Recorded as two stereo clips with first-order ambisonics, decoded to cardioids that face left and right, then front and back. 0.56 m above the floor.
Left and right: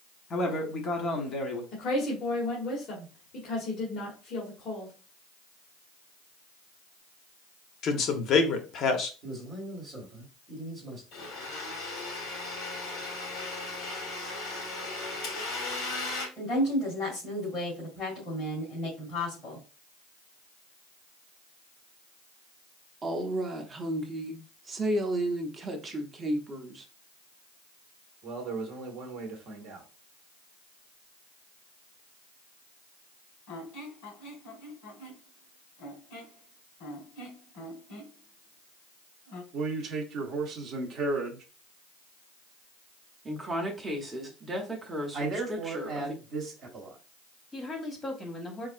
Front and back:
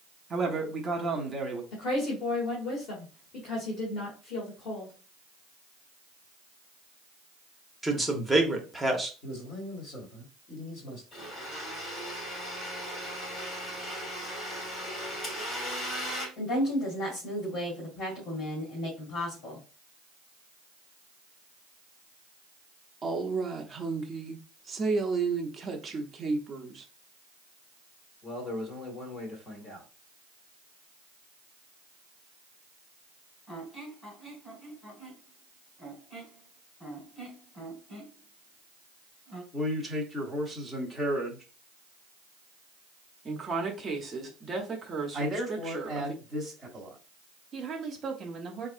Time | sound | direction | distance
0.3 | a man speaking | 120° left | 1.0 m
1.7 | a woman speaking | 35° left | 1.5 m
7.8 | a man speaking | 85° left | 0.7 m
9.2 | a man speaking | 30° right | 1.6 m
11.1 | a blender | 65° left | 3 m
16.4 | a woman speaking | 30° left | 2.5 m
23.0 | a woman speaking | 130° right | 0.6 m
28.2 | a man speaking | 65° right | 1.1 m
33.5 | a squeak | 70° left | 1.6 m
39.5 | a man speaking | 75° right | 0.9 m
43.2 | a woman speaking | 145° right | 0.8 m
45.1 | a man speaking | 95° right | 1.2 m
47.5 | a woman speaking | 145° left | 0.9 m